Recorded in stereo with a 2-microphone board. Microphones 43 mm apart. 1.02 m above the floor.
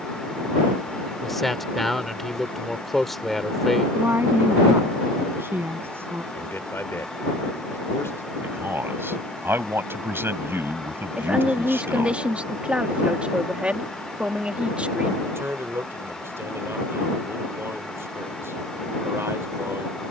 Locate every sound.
1.2 s a man speaking: centre (ahead or behind)
4.0 s a woman speaking: 60° right (ahead or behind)
6.3 s a man speaking: 70° left (ahead or behind)
8.4 s a man speaking: 55° right (ahead or behind)
11.2 s a woman speaking: 30° right (ahead or behind)
15.3 s a man speaking: 75° right (ahead or behind)